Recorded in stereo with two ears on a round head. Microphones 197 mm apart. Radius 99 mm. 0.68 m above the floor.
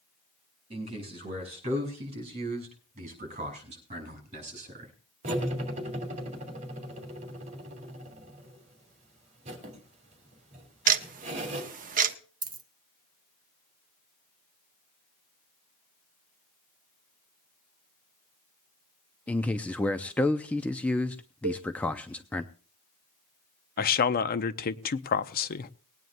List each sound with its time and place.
0.7 s a man speaking: 25° right (ahead or behind), 7.5 m; by 4.9 s 35° right (ahead or behind), 4.5 m
5.2 s cutlery clinking: 35° right (ahead or behind), 2.5 m
10.9 s ticking: 40° right (ahead or behind), 0.8 m
12.4 s a dropped coin: 20° right (ahead or behind), 1.0 m
19.3 s a man speaking: 5° left (ahead or behind), 0.6 m
21.4 s a cowbell: 80° right, 0.8 m
23.8 s a man speaking: 40° left (ahead or behind), 0.6 m